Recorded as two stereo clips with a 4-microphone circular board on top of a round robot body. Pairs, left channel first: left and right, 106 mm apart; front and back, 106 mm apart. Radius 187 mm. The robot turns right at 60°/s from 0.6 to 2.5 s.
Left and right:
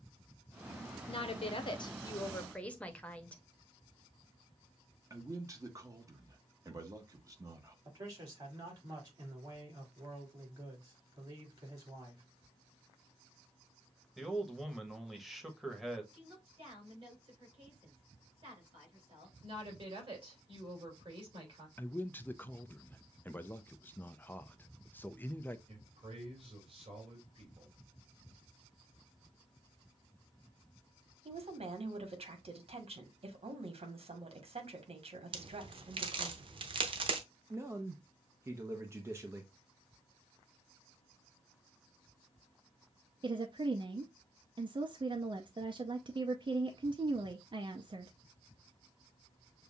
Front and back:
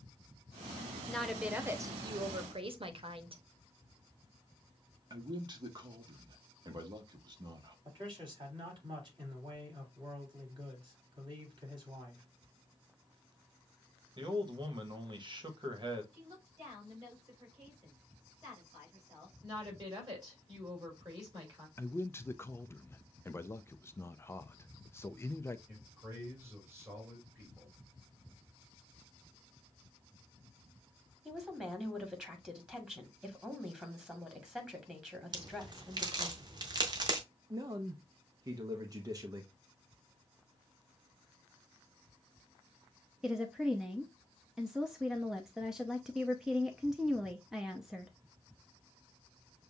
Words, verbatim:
Not a bit of it. You overpraise my kind. I went to the cauldron, and by luck it was not. Patricius had not much in the way of worldly goods to leave to his wife. The old woman only shook her head. She looked down the notes of her caisson, satisfied herself. Not a bit of it. You overpraise my kind. I went to the cauldron, and by luck it was not hot. So in it I in praise of solid people. He was a man who would have attracted attention, if only from the somewhat eccentric nature of his dress and disposition. None, he delivered judicially. It is a pretty name, and so sweet on the lips that I should like to be repeating it continually, I answered.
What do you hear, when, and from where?
1.1 s a woman speaking: 80° left, 1.1 m; by 3.4 s 165° left, 1.1 m
5.1 s a man speaking: 145° right, 1.4 m
7.8 s a man speaking: 140° right, 3 m
14.2 s a man speaking: straight behind, 1.5 m
16.1 s a woman speaking: 125° right, 4 m
19.4 s a woman speaking: 130° right, 3.5 m
21.8 s a man speaking: 40° left, 0.7 m
25.7 s a man speaking: 115° right, 2.5 m
31.2 s a woman speaking: 95° right, 1.7 m
35.3 s a crack: 130° right, 0.7 m
37.5 s a man speaking: 145° right, 0.9 m
43.2 s a woman speaking: 95° right, 0.8 m